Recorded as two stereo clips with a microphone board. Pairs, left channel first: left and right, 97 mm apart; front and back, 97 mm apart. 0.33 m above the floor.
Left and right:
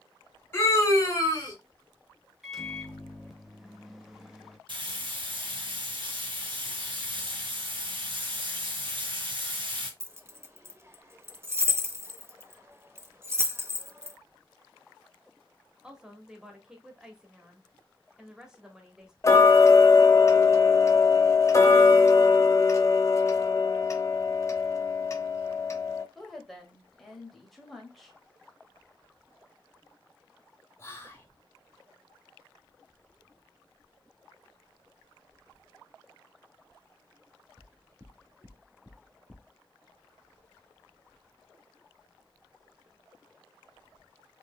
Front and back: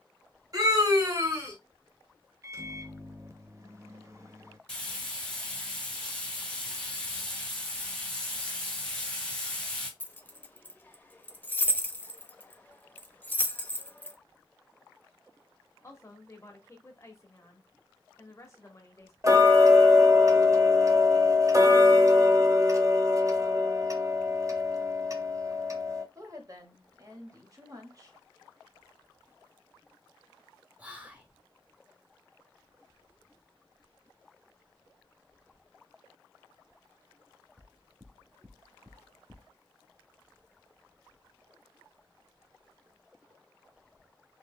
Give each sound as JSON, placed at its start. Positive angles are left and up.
{"t": 0.5, "sound": "a scream", "azimuth_deg": 145, "distance_m": 1.9}
{"t": 2.4, "sound": "a microwave", "azimuth_deg": -175, "distance_m": 0.9}
{"t": 4.7, "sound": "frying", "azimuth_deg": -80, "distance_m": 2.5}
{"t": 10.0, "sound": "keys jangling", "azimuth_deg": -55, "distance_m": 0.6}
{"t": 15.8, "sound": "a woman speaking", "azimuth_deg": -15, "distance_m": 1.0}
{"t": 19.2, "sound": "ticking", "azimuth_deg": 135, "distance_m": 0.7}
{"t": 26.1, "sound": "a woman speaking", "azimuth_deg": 180, "distance_m": 1.4}
{"t": 30.8, "sound": "whispering", "azimuth_deg": 120, "distance_m": 1.2}
{"t": 37.6, "sound": "knocking", "azimuth_deg": 140, "distance_m": 0.9}